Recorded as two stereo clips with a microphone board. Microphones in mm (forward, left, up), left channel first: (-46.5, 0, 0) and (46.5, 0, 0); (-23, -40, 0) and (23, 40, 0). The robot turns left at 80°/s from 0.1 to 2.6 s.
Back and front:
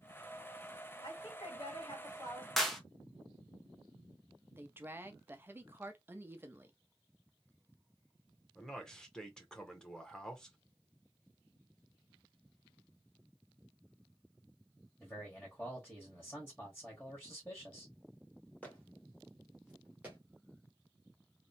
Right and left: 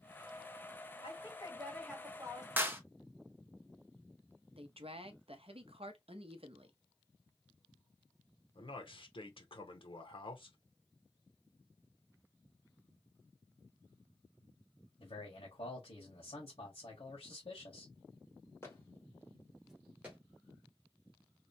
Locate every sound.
1.0 s a woman speaking: 140° right, 1.3 m; by 2.5 s 105° left, 1.3 m
2.6 s a clap: 95° left, 0.6 m; by 2.8 s 90° left, 0.6 m
4.6 s a woman speaking: 70° left, 0.6 m
8.6 s a man speaking: 95° right, 0.8 m
15.0 s a man speaking: 105° right, 1.2 m
18.6 s footsteps: 125° right, 1.6 m; by 20.2 s 30° left, 1.5 m